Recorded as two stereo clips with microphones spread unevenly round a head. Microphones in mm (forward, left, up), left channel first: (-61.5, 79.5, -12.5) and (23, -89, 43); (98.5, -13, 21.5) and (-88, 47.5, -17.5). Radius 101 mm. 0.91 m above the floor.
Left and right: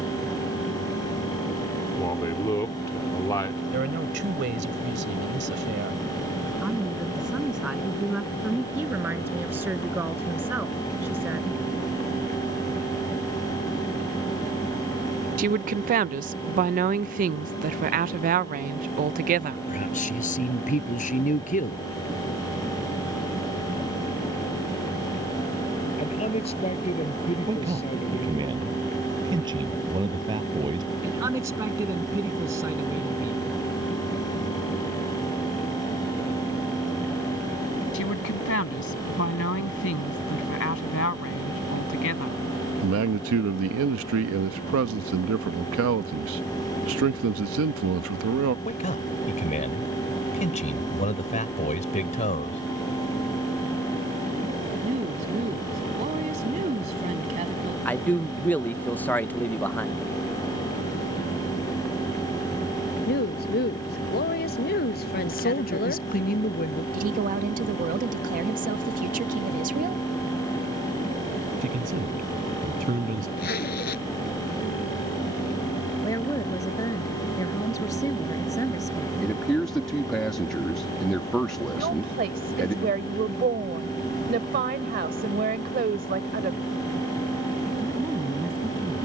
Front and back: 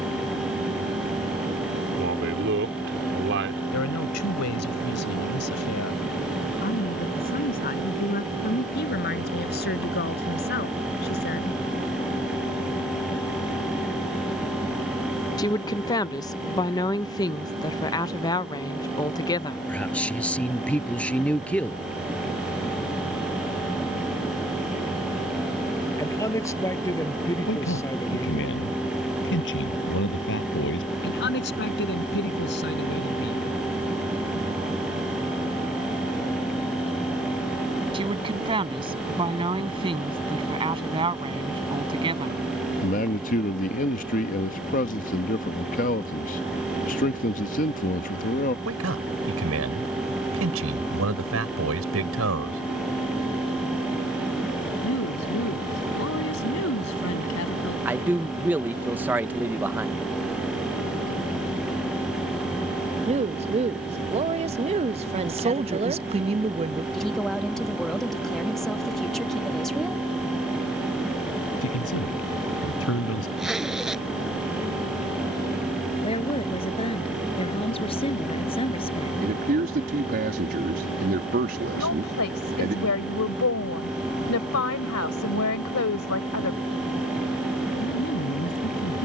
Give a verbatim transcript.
While they look alike. There are no two ways of using Mesa Hair. Only that the sunny side would be left for me. He reminds me of Sir Dugald himself, she said. She would confound us by knowing things that were out of our range altogether. Perhaps she's seen people she knew killed. An unexpected and pitiful sight awaited me. Pinching one of the fat boys. An unexpected and pitiful sight awaited me. She would confound us by knowing things that were out of our range altogether. The magnitude of the industry and its presence in different localities strengthens its influence with the rail. Wake up, he commanded, pinching one of the fat boy's big toes. News, news, glorious news, friend Tabitha. I do really feel sorry to leave you behind. News, news, glorious news, friend Caterpillar. The soldier is cleaning the window. Did he go out into the world and declare himself the future king of Israel? To consider. Turned those. Their word was abound. Their bonds were sealed in Sunday school. It appears the two passengers, in their first lesson, your place is where you were born, in a fine house and wearing clothes like other people.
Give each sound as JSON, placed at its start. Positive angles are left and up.
{"t": 2.0, "sound": "a man speaking", "azimuth_deg": -175}
{"t": 3.7, "sound": "a woman speaking", "azimuth_deg": -25}
{"t": 6.6, "sound": "a woman speaking", "azimuth_deg": 20}
{"t": 8.8, "sound": "a woman speaking", "azimuth_deg": 15}
{"t": 15.4, "sound": "a woman speaking", "azimuth_deg": -90}
{"t": 19.7, "sound": "a man speaking", "azimuth_deg": 65}
{"t": 26.0, "sound": "a man speaking", "azimuth_deg": 55}
{"t": 27.5, "sound": "a man speaking", "azimuth_deg": 5}
{"t": 31.0, "sound": "a man speaking", "azimuth_deg": 10}
{"t": 37.9, "sound": "a woman speaking", "azimuth_deg": 100}
{"t": 42.8, "sound": "a man speaking", "azimuth_deg": -70}
{"t": 48.6, "sound": "a man speaking", "azimuth_deg": 170}
{"t": 54.8, "sound": "a woman speaking", "azimuth_deg": -10}
{"t": 57.9, "sound": "a man speaking", "azimuth_deg": 125}
{"t": 63.0, "sound": "a woman speaking", "azimuth_deg": 115}
{"t": 65.3, "sound": "a woman speaking", "azimuth_deg": 115}
{"t": 66.9, "sound": "a woman speaking", "azimuth_deg": -110}
{"t": 71.6, "sound": "a man speaking", "azimuth_deg": -15}
{"t": 73.4, "sound": "a zipper", "azimuth_deg": 75}
{"t": 76.0, "sound": "a woman speaking", "azimuth_deg": 40}
{"t": 79.2, "sound": "a man speaking", "azimuth_deg": -160}
{"t": 81.8, "sound": "a woman speaking", "azimuth_deg": -15}
{"t": 87.8, "sound": "a woman speaking", "azimuth_deg": 15}